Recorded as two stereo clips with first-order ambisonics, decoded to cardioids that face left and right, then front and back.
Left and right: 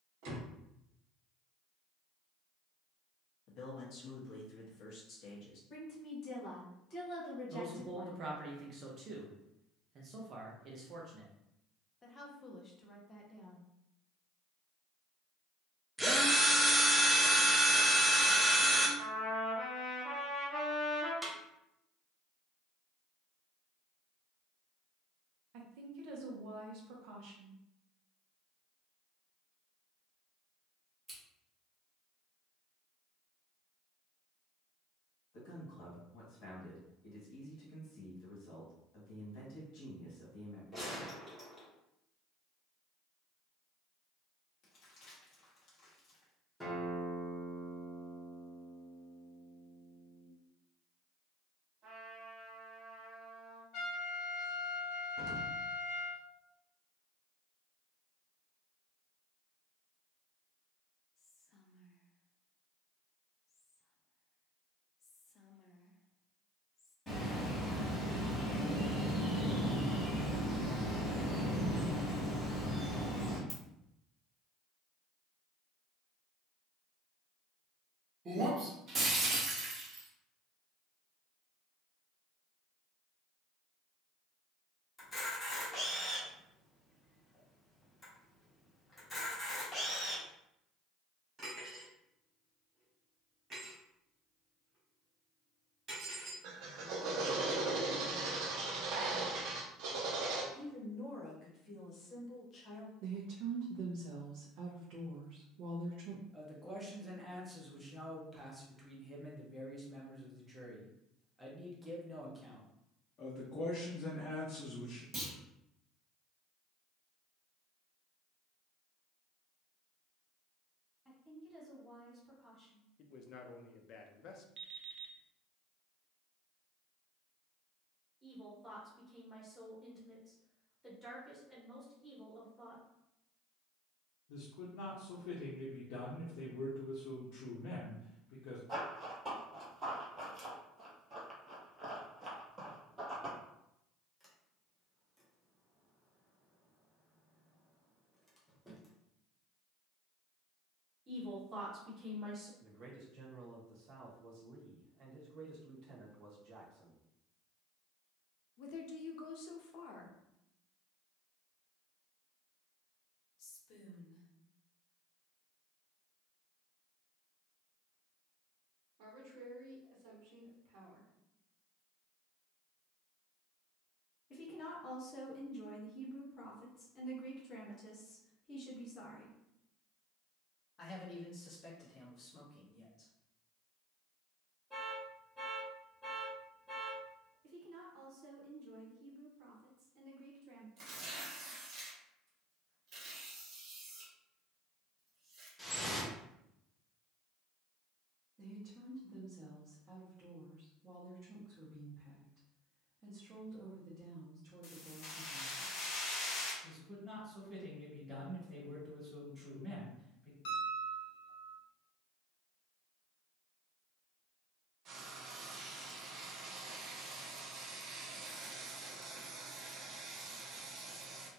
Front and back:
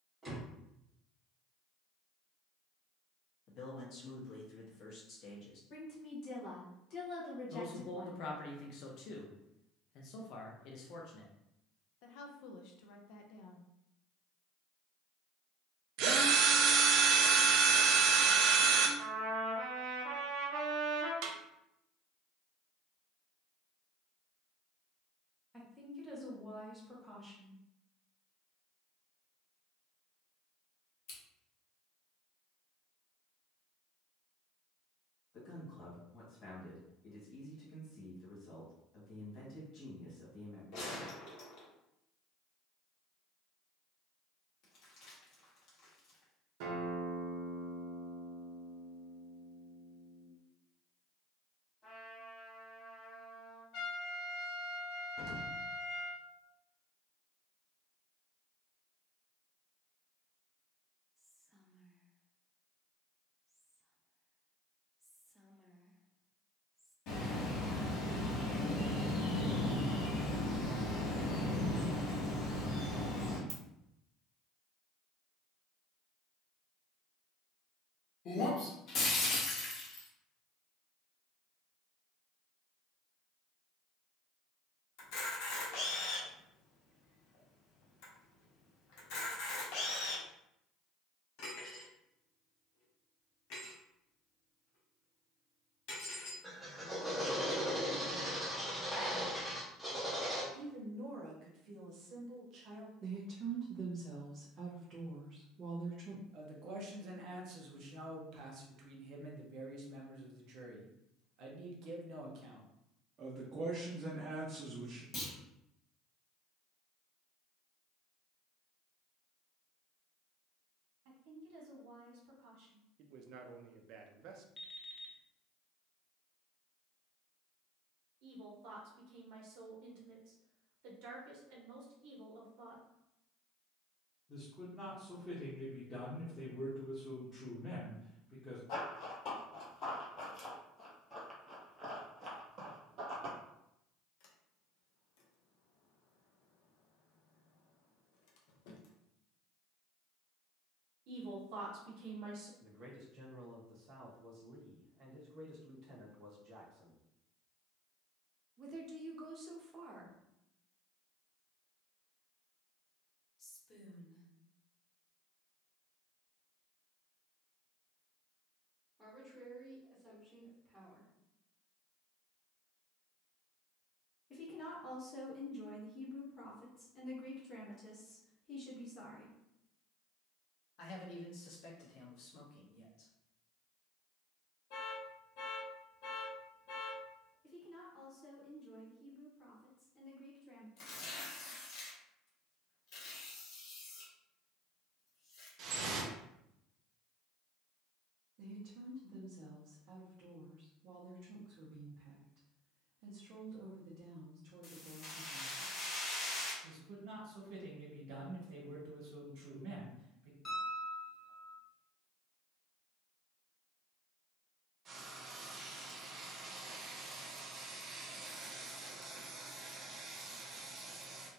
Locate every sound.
0.2 s a door slam: 90° right, 1.5 m
3.5 s a man speaking: 45° left, 1.2 m
5.7 s a woman speaking: 35° left, 1.2 m
7.5 s a man speaking: 35° right, 0.6 m
12.0 s a woman speaking: 15° left, 0.7 m
16.0 s a drill: 175° right, 0.5 m
19.0 s a trumpet: 170° right, 1.2 m
21.2 s a snare drum: 175° right, 0.6 m
25.5 s a woman speaking: 90° right, 0.9 m
31.1 s scissors: 10° right, 1.1 m
35.3 s a man speaking: 60° left, 1.8 m
40.7 s a gunshot: 5° right, 1.6 m
44.6 s crumpling: 40° left, 1.4 m
46.6 s a guitar: straight behind, 1.0 m
51.8 s a trumpet: 60° right, 1.2 m
53.7 s a trumpet: 40° left, 1.6 m
55.2 s an explosion: 55° right, 0.7 m
61.2 s whispering: 90° left, 0.5 m
67.1 s a bird: 10° left, 1.5 m
73.5 s a ringtone: 175° right, 1.4 m
78.2 s breaking glass: 35° right, 0.9 m
85.0 s a camera shutter: 10° left, 1.3 m
91.4 s cutlery clinking: 25° right, 1.4 m
96.4 s a drill: 90° right, 0.8 m
100.5 s a woman speaking: 145° left, 1.0 m
103.0 s a woman speaking: 115° right, 0.8 m
106.3 s a man speaking: 170° right, 0.9 m
113.2 s a man speaking: 130° left, 0.7 m
115.1 s a clunk: 45° right, 1.0 m
121.0 s a woman speaking: 175° right, 1.6 m
123.0 s a man speaking: 140° left, 0.5 m
124.6 s an alarm clock: 65° right, 0.6 m
128.2 s a woman speaking: 175° right, 1.3 m
134.3 s a man speaking: 80° left, 0.9 m
138.7 s running footsteps: 15° right, 1.7 m; by 143.3 s 160° right, 1.5 m
144.2 s a sliding door: straight ahead, 0.7 m
151.1 s a woman speaking: 155° right, 1.4 m
152.6 s a man speaking: 130° right, 1.3 m
158.6 s a woman speaking: 115° left, 0.7 m
163.4 s a woman speaking: 65° left, 1.5 m
169.0 s a woman speaking: 100° right, 1.4 m
174.3 s a woman speaking: 50° left, 0.7 m
180.8 s a man speaking: 25° left, 1.3 m
184.7 s an alarm: 5° right, 1.3 m
187.4 s a woman speaking: 65° right, 1.1 m
190.8 s tearing paper: 40° right, 1.1 m
195.6 s dripping: straight behind, 0.6 m
198.4 s a woman speaking: 155° right, 1.0 m
204.6 s keys jangling: 55° left, 1.3 m
206.6 s a man speaking: 175° right, 1.5 m
210.4 s a piano: 80° left, 1.0 m
214.8 s frying: 130° right, 0.6 m